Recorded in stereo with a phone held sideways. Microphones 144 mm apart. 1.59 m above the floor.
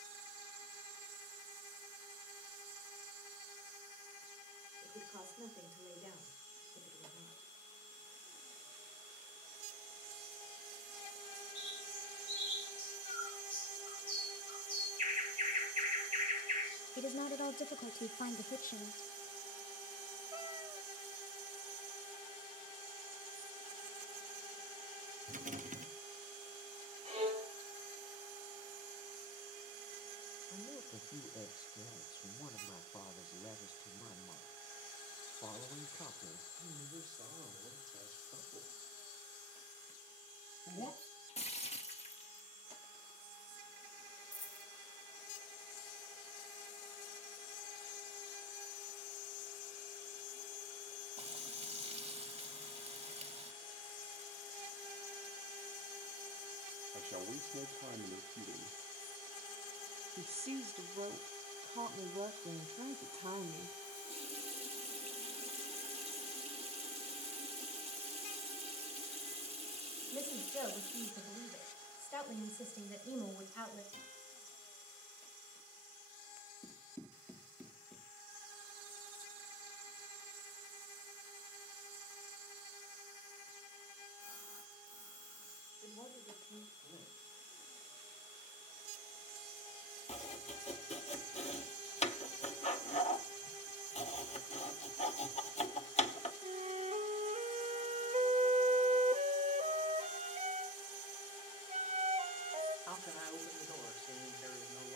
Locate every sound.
4.8 s a woman speaking: 15° right (ahead or behind), 5.5 m
11.6 s a bird: 45° right (ahead or behind), 10 m
17.0 s a woman speaking: 75° left (ahead or behind), 0.7 m
20.3 s a cat meowing: 25° right (ahead or behind), 0.8 m
25.3 s a rattle: 65° right (ahead or behind), 0.7 m
27.1 s a violin: 50° right (ahead or behind), 2 m
30.5 s a woman speaking: 30° left (ahead or behind), 0.9 m
36.6 s a man speaking: 30° right (ahead or behind), 3.5 m
40.7 s breaking glass: 45° left (ahead or behind), 1.4 m
44.3 s a dropped coin: 35° left (ahead or behind), 1.7 m
51.2 s frying: 45° right (ahead or behind), 1.4 m
56.9 s a man speaking: 60° right (ahead or behind), 0.9 m
60.2 s a woman speaking: 45° right (ahead or behind), 0.7 m
63.8 s a running tap: 45° right (ahead or behind), 1.4 m
70.1 s a woman speaking: 15° left (ahead or behind), 7 m
73.9 s a guitar: 50° right (ahead or behind), 8 m
76.6 s running footsteps: 25° left (ahead or behind), 2.0 m; by 78.0 s 5° left (ahead or behind), 2 m
84.2 s a splash: 20° left (ahead or behind), 1.8 m
85.8 s a man speaking: 45° left (ahead or behind), 3 m
90.1 s chopping: 50° left (ahead or behind), 1.0 m
96.4 s a flute: 50° right (ahead or behind), 0.9 m
102.9 s a man speaking: 10° left (ahead or behind), 3.5 m